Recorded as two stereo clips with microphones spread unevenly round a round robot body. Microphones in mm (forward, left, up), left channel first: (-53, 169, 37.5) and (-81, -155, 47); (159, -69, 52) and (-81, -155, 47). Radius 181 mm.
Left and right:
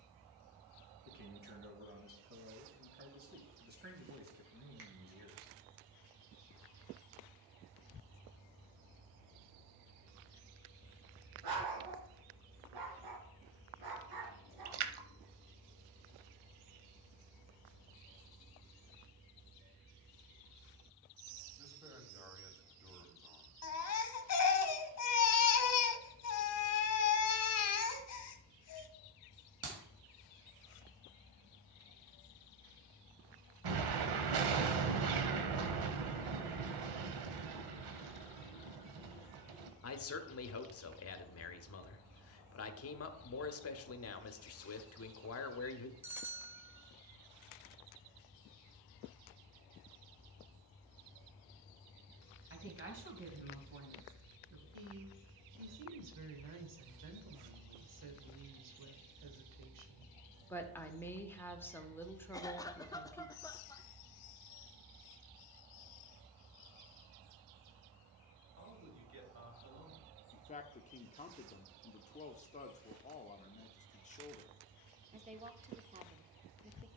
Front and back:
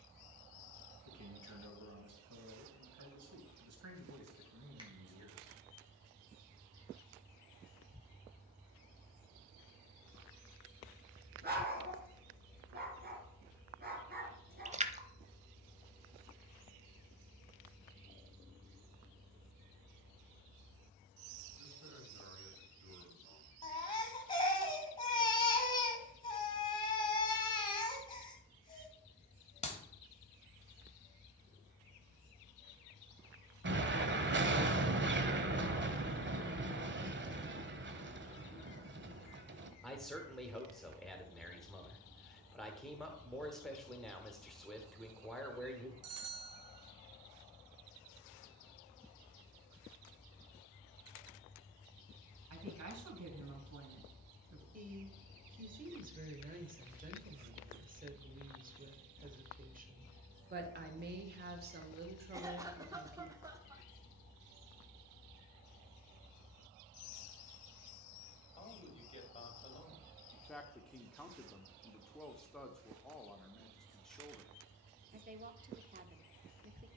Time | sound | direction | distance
1.1 | a man speaking | 155° right | 3 m
4.8 | a finger snap | 90° right | 2 m
11.4 | a dog barking | 105° right | 2.5 m
14.7 | a splash | 95° right | 0.9 m
21.6 | a man speaking | 175° right | 2.5 m
23.6 | a baby crying | 90° left | 1.1 m
29.6 | a clap | 45° right | 1.8 m
33.6 | an explosion | 110° right | 1.1 m
39.8 | a man speaking | 110° left | 1.0 m
46.0 | a bell | straight behind | 1.2 m
52.5 | a woman speaking | 150° right | 3 m
54.7 | a woman speaking | 105° right | 1.5 m
60.5 | a woman speaking | 165° left | 1.2 m
62.3 | a cough | 145° left | 0.8 m
68.6 | a man speaking | 45° right | 3 m
70.3 | a man speaking | 105° left | 0.8 m
75.1 | a woman speaking | 150° right | 0.9 m